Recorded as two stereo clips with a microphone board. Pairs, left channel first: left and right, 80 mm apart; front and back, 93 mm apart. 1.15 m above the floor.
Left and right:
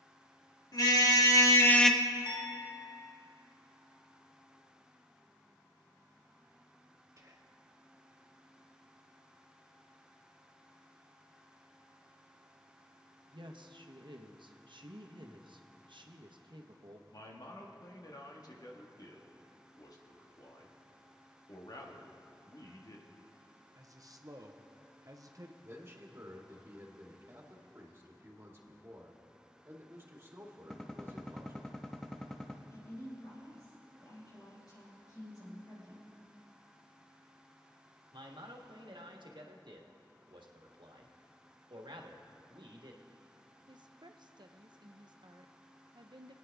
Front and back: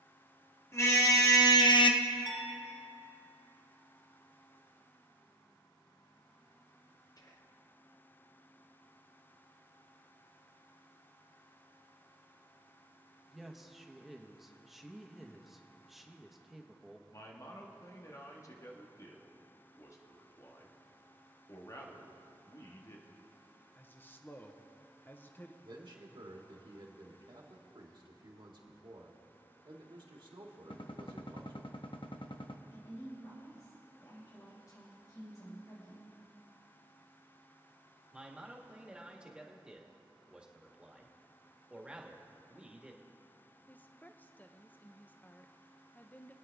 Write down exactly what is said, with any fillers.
Yes, she is. She is. She is capable. My monoplane and I together did, was the reply. Or rather, we didn't. As a slow, hesitant Then she heard that he had been a Catholic priest a few months before, and that mister Snowflake was in Washington. The meeting promised the afterlife turned Kingston pregnant. My monoplane and I together did, was the reply. Or rather, we didn't. His first studies in his art had been the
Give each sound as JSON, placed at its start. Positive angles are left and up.
{"t": 0.7, "sound": "a car horn", "azimuth_deg": 60, "distance_m": 2.0}
{"t": 2.3, "sound": "a clink", "azimuth_deg": 90, "distance_m": 1.6}
{"t": 7.2, "sound": "whispering", "azimuth_deg": -45, "distance_m": 1.1}
{"t": 13.3, "sound": "a woman speaking", "azimuth_deg": -90, "distance_m": 1.0}
{"t": 17.1, "sound": "a man speaking", "azimuth_deg": 55, "distance_m": 1.6}
{"t": 23.8, "sound": "a man speaking", "azimuth_deg": -65, "distance_m": 0.9}
{"t": 25.6, "sound": "a man speaking", "azimuth_deg": -150, "distance_m": 2.0}
{"t": 30.7, "sound": "a gunshot", "azimuth_deg": 10, "distance_m": 0.8}
{"t": 32.7, "sound": "a woman speaking", "azimuth_deg": 55, "distance_m": 5.0}
{"t": 38.1, "sound": "a man speaking", "azimuth_deg": -100, "distance_m": 1.5}
{"t": 43.7, "sound": "a woman speaking", "azimuth_deg": -70, "distance_m": 0.7}